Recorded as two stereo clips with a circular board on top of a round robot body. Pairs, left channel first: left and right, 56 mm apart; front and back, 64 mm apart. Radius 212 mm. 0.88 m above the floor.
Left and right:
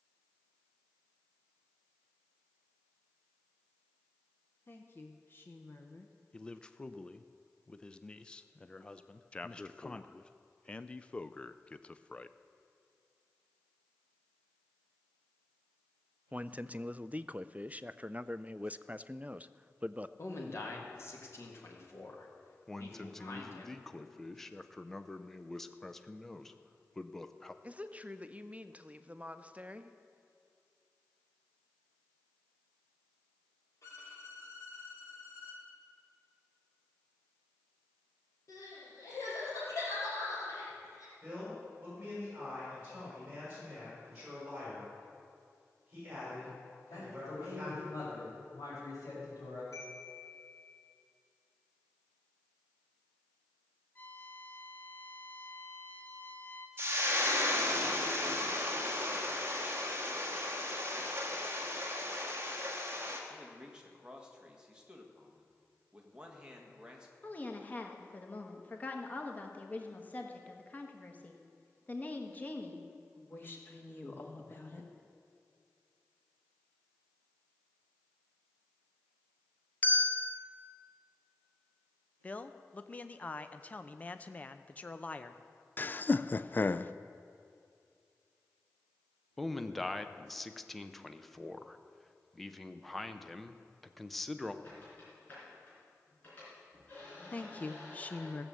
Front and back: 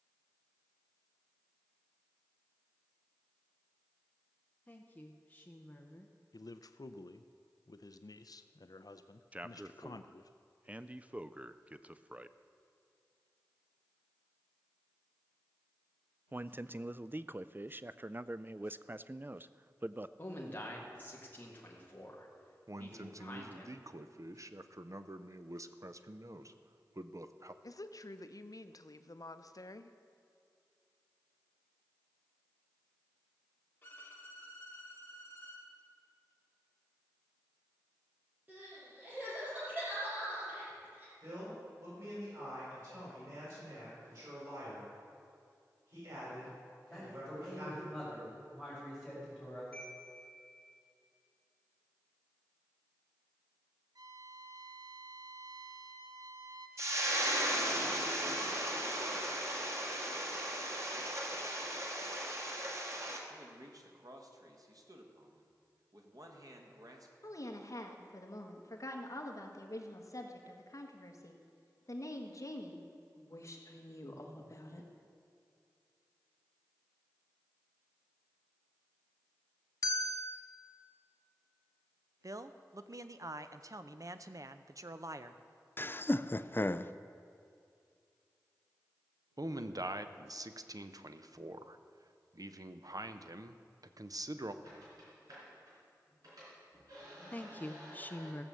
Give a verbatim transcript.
Thank you, she murmured. He lived frugally with his niece and her husband, Chapter Mister Conduit. Andy Foger gets a fright. One tempting little decoy fish after another may whisk past her nose, but both. Oman died in sixteen twenty-four. One tempting little decoy fish after another may whisk past her nose, but both. Pal- Is it true that you mean to leave the monastery? Bill, look me in the eye and tell me man to man that you're a liar. He added, have you ever been happy? Mother, Marjorie said at the door. He had reached across Tracy, stood upon her, with one hand grasped. Pollyanna had, for the moment, forgotten all about the original subject of the controversy. The name Jamie. Wish I knew all about it. Bill, look me in the eye and tell me man to man that you're a liar. Oman died in sixteen twenty-four, leaving behind him a considerable... Thank you, she murmured.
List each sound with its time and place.
4.7 s a woman speaking: 55° left, 1.2 m
6.3 s a man speaking: 15° left, 0.5 m
9.3 s a man speaking: 135° left, 0.6 m
16.3 s a man speaking: 140° right, 0.5 m
20.2 s a man speaking: 60° left, 2 m
22.7 s a man speaking: 175° left, 0.8 m
27.6 s a woman speaking: 25° right, 0.7 m
33.8 s a violin: 60° left, 1.5 m
38.5 s crying: 115° left, 4.5 m
41.2 s a man speaking: 155° right, 6 m
46.9 s a man speaking: 95° left, 4.5 m
49.7 s a chime: 70° left, 3 m
54.0 s a violin: 150° left, 0.7 m
56.8 s frying: 135° right, 1.4 m
63.3 s a man speaking: 160° right, 1.8 m
67.2 s a woman speaking: 30° left, 1.6 m
73.2 s a woman speaking: 40° left, 1.8 m
79.8 s a bell: 30° left, 0.5 m
82.2 s a man speaking: 155° left, 0.8 m
85.8 s laughter: 45° left, 0.6 m
89.4 s a man speaking: straight behind, 0.8 m
94.6 s a squeak: 150° left, 4 m
97.3 s a woman speaking: 45° left, 0.8 m